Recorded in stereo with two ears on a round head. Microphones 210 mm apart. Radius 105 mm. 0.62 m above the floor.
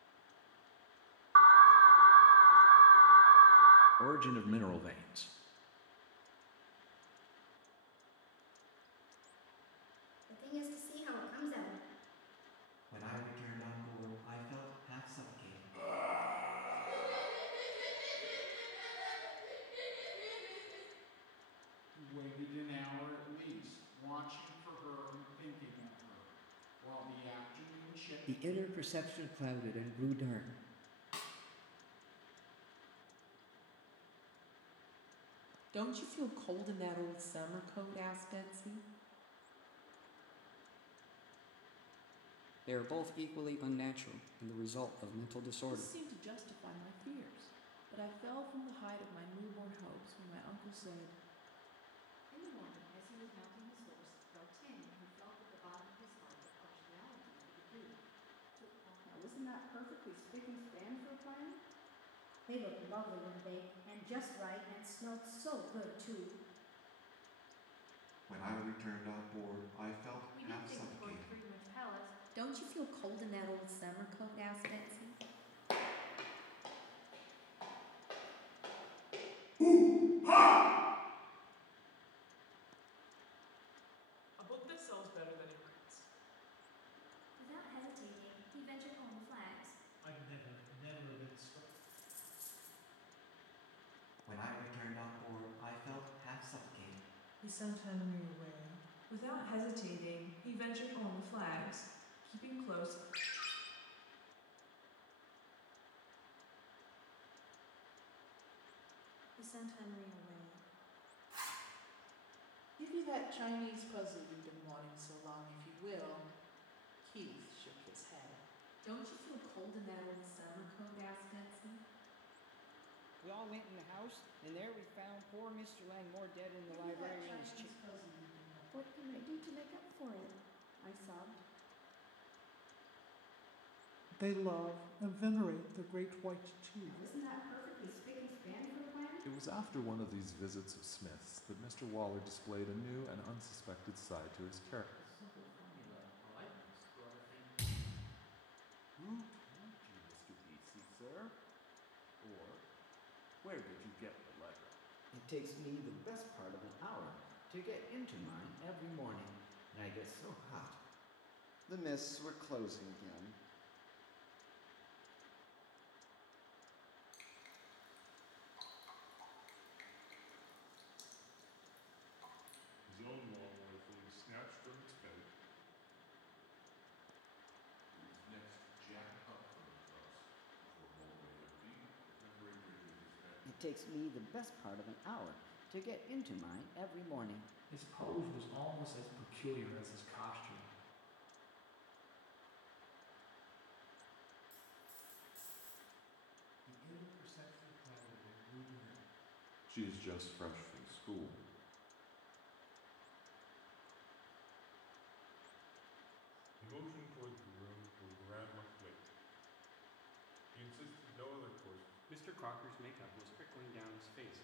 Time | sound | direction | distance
1.4 | an alarm | 55° right (ahead or behind) | 1.5 m
4.0 | a man speaking | 5° left (ahead or behind) | 0.6 m
10.3 | a woman speaking | 50° left (ahead or behind) | 2 m
12.9 | a man speaking | 30° left (ahead or behind) | 4.5 m
15.7 | laughter | centre (ahead or behind) | 5 m
21.9 | a woman speaking | 75° left (ahead or behind) | 3.5 m
28.3 | a man speaking | 30° right (ahead or behind) | 0.7 m
31.1 | a snare drum | 65° left (ahead or behind) | 1.5 m
35.7 | a woman speaking | 25° right (ahead or behind) | 0.8 m
42.7 | a man speaking | 20° left (ahead or behind) | 0.5 m
45.7 | a woman speaking | 40° right (ahead or behind) | 0.8 m
52.3 | a woman speaking | 5° right (ahead or behind) | 5.5 m
59.0 | a woman speaking | 20° left (ahead or behind) | 1.4 m
62.5 | a woman speaking | 15° right (ahead or behind) | 1.2 m
68.3 | a man speaking | centre (ahead or behind) | 3.5 m
70.3 | a woman speaking | 55° left (ahead or behind) | 1.6 m
72.3 | a woman speaking | 40° right (ahead or behind) | 0.9 m
74.6 | footsteps | 35° left (ahead or behind) | 0.6 m
79.6 | a shout | 10° left (ahead or behind) | 0.8 m
84.4 | a woman speaking | 70° left (ahead or behind) | 1.8 m
87.4 | a woman speaking | 45° right (ahead or behind) | 1.4 m
90.0 | a man speaking | 65° left (ahead or behind) | 3 m
91.7 | a dropped coin | 75° left (ahead or behind) | 4 m
94.3 | a man speaking | 20° left (ahead or behind) | 3.5 m
97.4 | a woman speaking | 10° right (ahead or behind) | 2 m
99.1 | a woman speaking | 75° left (ahead or behind) | 2.5 m
103.1 | a ringtone | 50° left (ahead or behind) | 1.8 m
109.4 | a woman speaking | centre (ahead or behind) | 1.6 m
111.3 | a zipper | 20° right (ahead or behind) | 1.8 m
112.8 | a woman speaking | 20° right (ahead or behind) | 1.6 m
118.8 | a woman speaking | 60° left (ahead or behind) | 2 m
123.2 | a man speaking | 25° right (ahead or behind) | 0.5 m
126.7 | a woman speaking | 25° right (ahead or behind) | 4.5 m
128.7 | a woman speaking | 10° right (ahead or behind) | 1.1 m
134.1 | a woman speaking | 10° right (ahead or behind) | 0.6 m
136.8 | a woman speaking | 55° left (ahead or behind) | 4.5 m
139.2 | a man speaking | 15° left (ahead or behind) | 0.7 m
144.9 | a man speaking | 5° left (ahead or behind) | 5 m
147.6 | a thud | 10° left (ahead or behind) | 2.5 m
149.0 | a man speaking | 10° left (ahead or behind) | 0.8 m
155.1 | a man speaking | 25° left (ahead or behind) | 1.7 m
161.7 | a man speaking | 15° left (ahead or behind) | 0.8 m
167.1 | dripping | 45° left (ahead or behind) | 1.7 m
172.9 | a man speaking | 45° right (ahead or behind) | 1.5 m
177.9 | a man speaking | 25° left (ahead or behind) | 5.5 m
183.4 | a man speaking | 20° left (ahead or behind) | 0.5 m
187.7 | a man speaking | 70° left (ahead or behind) | 2.5 m
194.5 | a dropped coin | 15° right (ahead or behind) | 5.5 m
196.7 | a man speaking | 35° left (ahead or behind) | 4 m
199.7 | a man speaking | 15° left (ahead or behind) | 1.0 m
206.6 | a man speaking | 5° right (ahead or behind) | 2.5 m
212.1 | a man speaking | centre (ahead or behind) | 1.5 m